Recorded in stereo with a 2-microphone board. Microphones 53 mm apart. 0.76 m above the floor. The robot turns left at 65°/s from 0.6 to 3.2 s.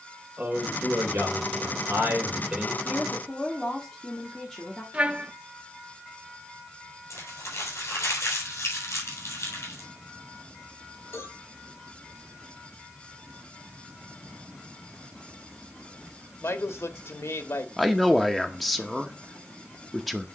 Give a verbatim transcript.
Oh, sure, yeah. Hi, everybody. Your poor lost human creature was actually. Michaels looks to me like I know I am, sir, returned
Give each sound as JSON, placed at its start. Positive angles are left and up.
{"t": 0.4, "sound": "a man speaking", "azimuth_deg": -40, "distance_m": 2.5}
{"t": 2.9, "sound": "a woman speaking", "side_deg": -5, "distance_m": 1.4}
{"t": 4.9, "sound": "a trumpet", "side_deg": -25, "distance_m": 0.9}
{"t": 7.1, "sound": "crumpling", "side_deg": 75, "distance_m": 4.0}
{"t": 11.1, "sound": "a cowbell", "side_deg": 60, "distance_m": 3.0}
{"t": 16.4, "sound": "a woman speaking", "side_deg": 65, "distance_m": 1.1}
{"t": 17.8, "sound": "a man speaking", "side_deg": -5, "distance_m": 0.7}